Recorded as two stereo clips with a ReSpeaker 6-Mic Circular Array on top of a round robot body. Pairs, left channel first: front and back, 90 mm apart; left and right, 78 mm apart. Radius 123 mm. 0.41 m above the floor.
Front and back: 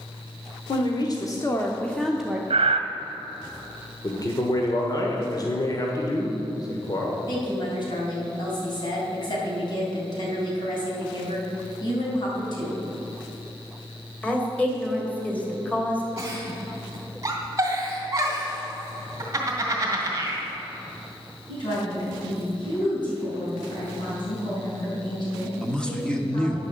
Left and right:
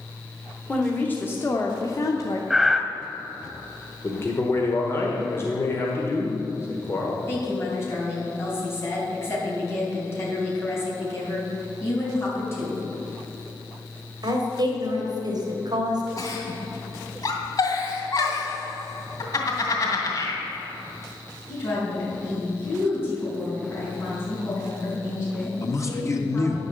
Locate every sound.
0.7 s a woman speaking: 20° left, 1.4 m; by 2.4 s 105° left, 1.1 m
2.5 s breathing: straight behind, 0.8 m
4.0 s a man speaking: 40° left, 1.3 m
7.3 s a woman speaking: 35° left, 4 m
14.2 s a woman speaking: 75° right, 2.5 m
16.2 s a giggle: 125° left, 2.5 m
21.5 s a woman speaking: 30° left, 4 m
25.6 s a man speaking: 75° left, 1.6 m